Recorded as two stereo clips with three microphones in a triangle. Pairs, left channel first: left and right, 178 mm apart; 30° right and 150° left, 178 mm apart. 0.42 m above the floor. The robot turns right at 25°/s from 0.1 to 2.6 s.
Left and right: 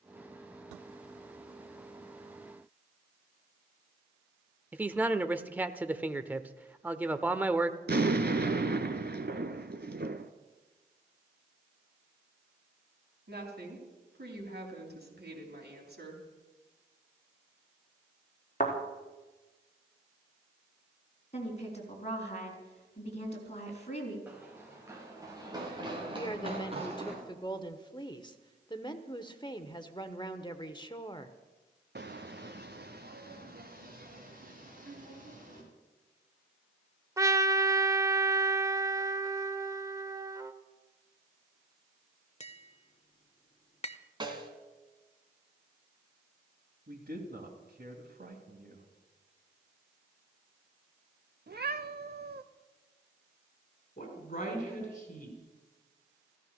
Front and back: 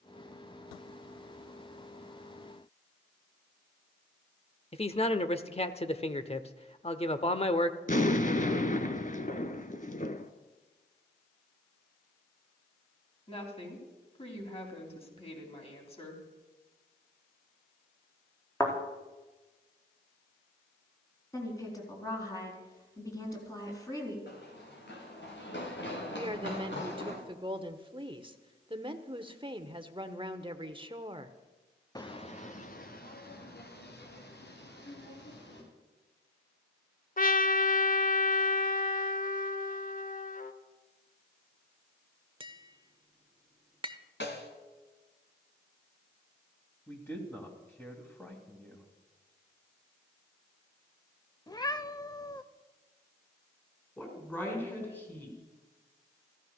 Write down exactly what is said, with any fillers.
If he's not an aristocrat to the fingertips, I'll give up all my work. Nothing, for you have anticipated my answer. Then he picked up a rawhide and began to ply it freely. We are the men who took the golden fleece, the men whose fame has run round every shore. We did not care to frighten you. What right had he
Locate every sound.
4.7 s a man speaking: 15° right, 0.9 m
7.9 s an explosion: 70° right, 0.9 m
13.3 s a woman speaking: 85° right, 4 m
18.6 s a thud: 45° left, 4 m
21.3 s a woman speaking: 40° left, 4 m
24.3 s running footsteps: 10° right, 4.5 m; by 27.1 s 35° right, 5.5 m
26.1 s a woman speaking: 125° left, 0.9 m
31.9 s footsteps: 100° right, 1.4 m; by 35.6 s 45° right, 6 m
37.2 s a trumpet: 20° right, 0.8 m
42.4 s tapping: 110° left, 0.8 m
44.2 s a snare drum: 25° right, 2 m
46.9 s a man speaking: 105° right, 2.5 m
51.5 s a cat meowing: 100° right, 0.7 m
54.0 s a woman speaking: 50° left, 4.5 m